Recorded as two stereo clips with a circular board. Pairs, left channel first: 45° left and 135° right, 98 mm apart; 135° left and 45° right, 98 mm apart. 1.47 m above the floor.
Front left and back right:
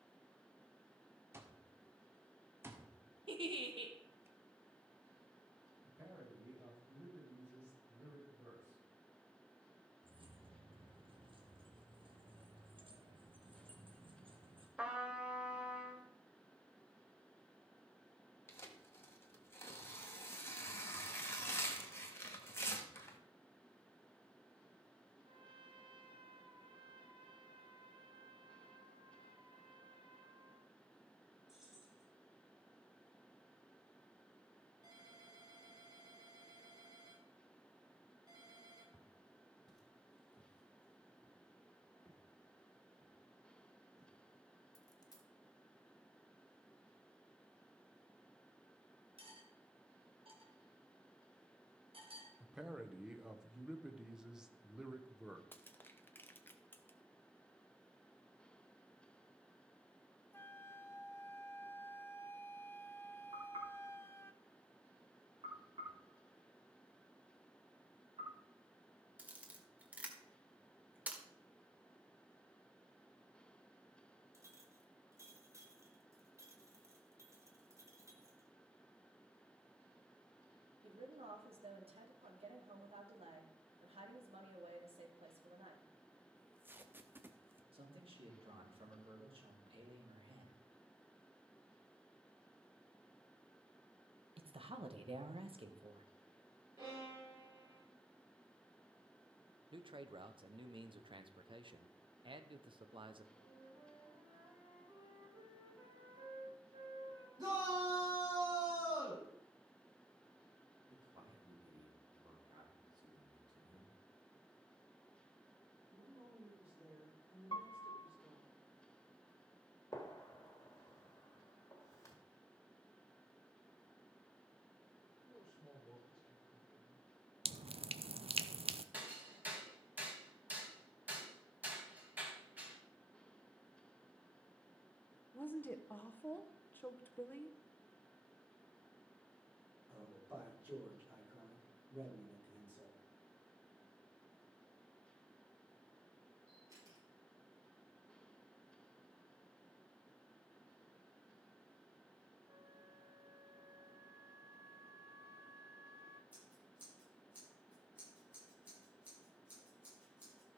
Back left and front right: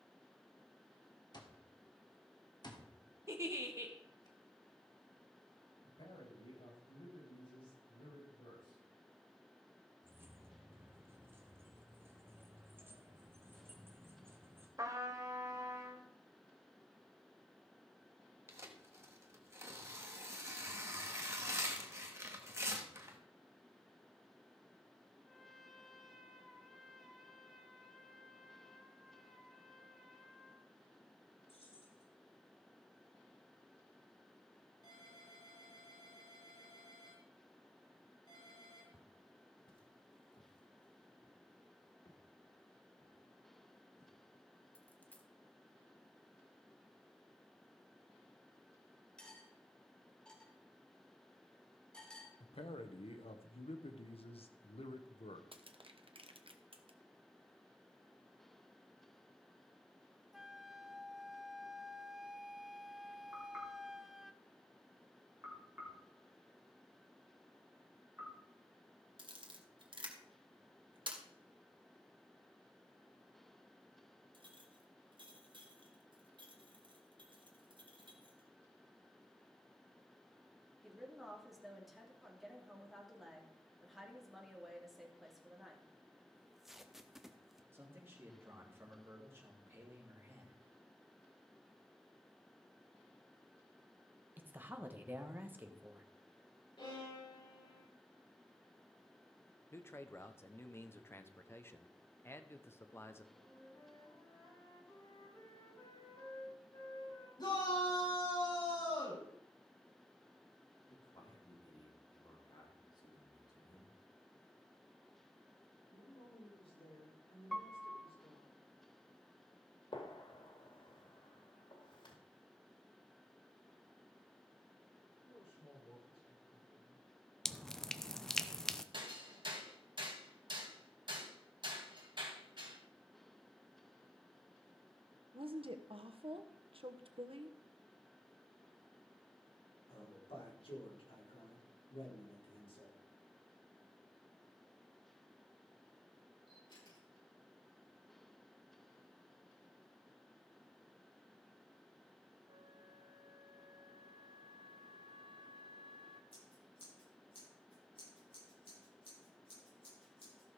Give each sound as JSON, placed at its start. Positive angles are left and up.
{"t": 1.3, "sound": "an alarm clock", "azimuth_deg": 165, "distance_m": 1.6}
{"t": 3.3, "sound": "a giggle", "azimuth_deg": -105, "distance_m": 1.6}
{"t": 5.8, "sound": "a man speaking", "azimuth_deg": 160, "distance_m": 8.0}
{"t": 10.0, "sound": "keys jangling", "azimuth_deg": -110, "distance_m": 1.6}
{"t": 14.8, "sound": "a trumpet", "azimuth_deg": -65, "distance_m": 1.4}
{"t": 18.5, "sound": "tearing paper", "azimuth_deg": -5, "distance_m": 1.6}
{"t": 25.2, "sound": "a trumpet", "azimuth_deg": -135, "distance_m": 1.7}
{"t": 31.5, "sound": "keys jangling", "azimuth_deg": 140, "distance_m": 4.5}
{"t": 34.8, "sound": "a ringtone", "azimuth_deg": 175, "distance_m": 7.0}
{"t": 38.9, "sound": "footsteps", "azimuth_deg": 100, "distance_m": 2.0}
{"t": 44.8, "sound": "a dropped coin", "azimuth_deg": 70, "distance_m": 1.3}
{"t": 49.2, "sound": "cutlery clinking", "azimuth_deg": -145, "distance_m": 2.5}
{"t": 52.4, "sound": "a man speaking", "azimuth_deg": 140, "distance_m": 1.2}
{"t": 55.5, "sound": "crushing", "azimuth_deg": -25, "distance_m": 0.9}
{"t": 60.3, "sound": "a flute", "azimuth_deg": 35, "distance_m": 0.6}
{"t": 63.3, "sound": "knocking", "azimuth_deg": -115, "distance_m": 4.0}
{"t": 69.2, "sound": "a camera shutter", "azimuth_deg": -65, "distance_m": 1.9}
{"t": 74.3, "sound": "a clink", "azimuth_deg": -75, "distance_m": 1.6}
{"t": 80.8, "sound": "a woman speaking", "azimuth_deg": -135, "distance_m": 2.5}
{"t": 86.4, "sound": "tape being pulled", "azimuth_deg": -125, "distance_m": 0.9}
{"t": 87.7, "sound": "a man speaking", "azimuth_deg": -110, "distance_m": 3.0}
{"t": 94.4, "sound": "a woman speaking", "azimuth_deg": -115, "distance_m": 1.3}
{"t": 96.8, "sound": "a violin", "azimuth_deg": 160, "distance_m": 7.5}
{"t": 99.7, "sound": "a man speaking", "azimuth_deg": -160, "distance_m": 1.0}
{"t": 103.3, "sound": "a flute", "azimuth_deg": -175, "distance_m": 5.5}
{"t": 107.4, "sound": "a shout", "azimuth_deg": 175, "distance_m": 7.5}
{"t": 110.9, "sound": "a man speaking", "azimuth_deg": 180, "distance_m": 3.0}
{"t": 115.9, "sound": "a woman speaking", "azimuth_deg": 155, "distance_m": 5.0}
{"t": 117.5, "sound": "a piano", "azimuth_deg": 45, "distance_m": 0.8}
{"t": 119.9, "sound": "a gunshot", "azimuth_deg": 105, "distance_m": 2.0}
{"t": 125.2, "sound": "a man speaking", "azimuth_deg": 130, "distance_m": 7.5}
{"t": 127.5, "sound": "dripping", "azimuth_deg": -140, "distance_m": 0.6}
{"t": 128.9, "sound": "hammering", "azimuth_deg": -65, "distance_m": 2.0}
{"t": 135.3, "sound": "a woman speaking", "azimuth_deg": -25, "distance_m": 1.0}
{"t": 139.9, "sound": "a man speaking", "azimuth_deg": 155, "distance_m": 4.0}
{"t": 146.5, "sound": "a camera shutter", "azimuth_deg": 170, "distance_m": 6.5}
{"t": 152.5, "sound": "a flute", "azimuth_deg": -75, "distance_m": 0.8}
{"t": 156.3, "sound": "scissors", "azimuth_deg": 150, "distance_m": 8.0}